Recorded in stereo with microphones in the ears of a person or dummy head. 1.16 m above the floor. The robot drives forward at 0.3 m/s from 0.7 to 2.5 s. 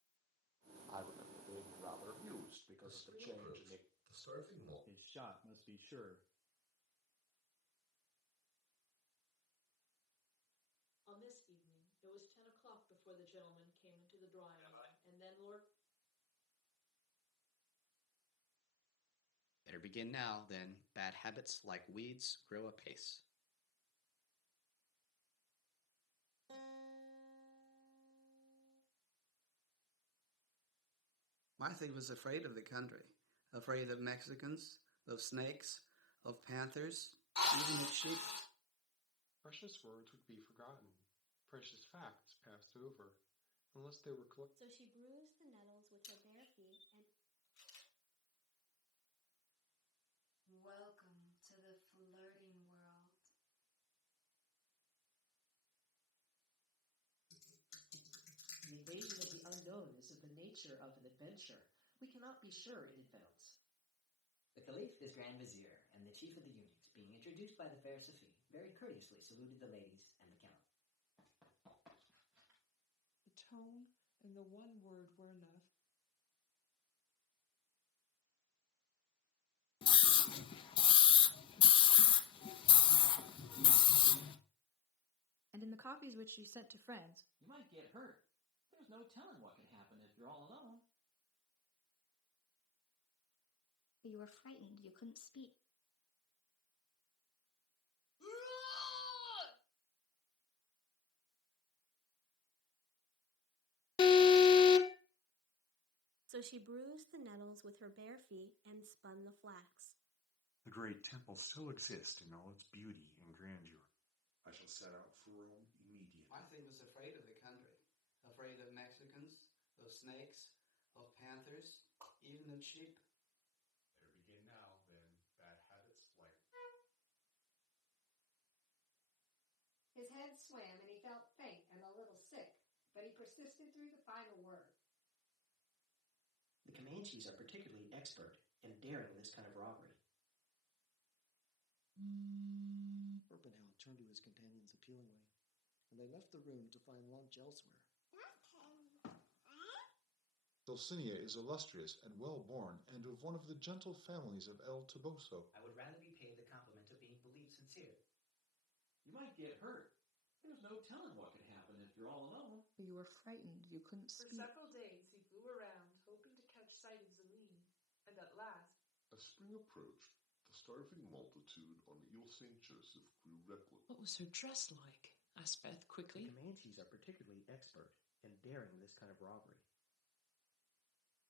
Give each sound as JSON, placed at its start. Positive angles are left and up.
{"t": 0.9, "sound": "a man speaking", "side_deg": -20, "distance_m": 0.7}
{"t": 2.8, "sound": "a man speaking", "side_deg": -60, "distance_m": 4.0}
{"t": 4.9, "sound": "a man speaking", "side_deg": -10, "distance_m": 0.8}
{"t": 11.1, "sound": "a woman speaking", "side_deg": 45, "distance_m": 3.5}
{"t": 14.6, "sound": "a man speaking", "side_deg": 85, "distance_m": 4.0}
{"t": 19.7, "sound": "a man speaking", "side_deg": 60, "distance_m": 0.7}
{"t": 26.5, "sound": "a guitar", "side_deg": -40, "distance_m": 3.0}
{"t": 31.6, "sound": "a man speaking", "side_deg": -65, "distance_m": 0.5}
{"t": 37.4, "sound": "a drill", "side_deg": 70, "distance_m": 4.0}
{"t": 39.4, "sound": "a man speaking", "side_deg": 5, "distance_m": 1.1}
{"t": 44.6, "sound": "a woman speaking", "side_deg": -35, "distance_m": 1.2}
{"t": 46.0, "sound": "a camera shutter", "side_deg": 80, "distance_m": 7.5}
{"t": 50.5, "sound": "a woman speaking", "side_deg": 75, "distance_m": 6.5}
{"t": 57.3, "sound": "typing on a keyboard", "side_deg": 80, "distance_m": 6.0}
{"t": 58.7, "sound": "a man speaking", "side_deg": -25, "distance_m": 1.8}
{"t": 64.6, "sound": "a man speaking", "side_deg": 50, "distance_m": 2.5}
{"t": 71.2, "sound": "running footsteps", "side_deg": 0, "distance_m": 3.5}
{"t": 73.3, "sound": "a woman speaking", "side_deg": 50, "distance_m": 1.2}
{"t": 79.8, "sound": "a scream", "side_deg": 35, "distance_m": 1.1}
{"t": 85.5, "sound": "a woman speaking", "side_deg": -15, "distance_m": 0.7}
{"t": 87.4, "sound": "a man speaking", "side_deg": -30, "distance_m": 1.4}
{"t": 94.0, "sound": "a woman speaking", "side_deg": 75, "distance_m": 1.3}
{"t": 98.2, "sound": "a shout", "side_deg": 30, "distance_m": 2.5}
{"t": 104.0, "sound": "an alarm", "side_deg": 30, "distance_m": 0.9}
{"t": 106.3, "sound": "a woman speaking", "side_deg": -65, "distance_m": 0.7}
{"t": 110.7, "sound": "a man speaking", "side_deg": 15, "distance_m": 0.9}
{"t": 114.4, "sound": "a man speaking", "side_deg": -70, "distance_m": 1.3}
{"t": 116.3, "sound": "a man speaking", "side_deg": 50, "distance_m": 5.0}
{"t": 122.0, "sound": "a whoosh", "side_deg": -15, "distance_m": 3.0}
{"t": 123.9, "sound": "a man speaking", "side_deg": 45, "distance_m": 5.5}
{"t": 126.5, "sound": "a flute", "side_deg": 80, "distance_m": 6.0}
{"t": 129.9, "sound": "a woman speaking", "side_deg": 40, "distance_m": 3.0}
{"t": 136.7, "sound": "a man speaking", "side_deg": -40, "distance_m": 2.0}
{"t": 142.0, "sound": "a pop", "side_deg": -65, "distance_m": 0.7}
{"t": 143.3, "sound": "a man speaking", "side_deg": 35, "distance_m": 0.9}
{"t": 148.1, "sound": "a child speaking", "side_deg": 80, "distance_m": 0.7}
{"t": 150.7, "sound": "a man speaking", "side_deg": -25, "distance_m": 0.9}
{"t": 155.5, "sound": "a man speaking", "side_deg": 60, "distance_m": 6.5}
{"t": 159.1, "sound": "a man speaking", "side_deg": -50, "distance_m": 2.0}
{"t": 162.8, "sound": "a woman speaking", "side_deg": -20, "distance_m": 0.7}
{"t": 164.2, "sound": "a woman speaking", "side_deg": 15, "distance_m": 3.0}
{"t": 169.1, "sound": "a man speaking", "side_deg": 5, "distance_m": 1.2}
{"t": 173.9, "sound": "a woman speaking", "side_deg": 65, "distance_m": 1.1}
{"t": 176.1, "sound": "a man speaking", "side_deg": 65, "distance_m": 0.8}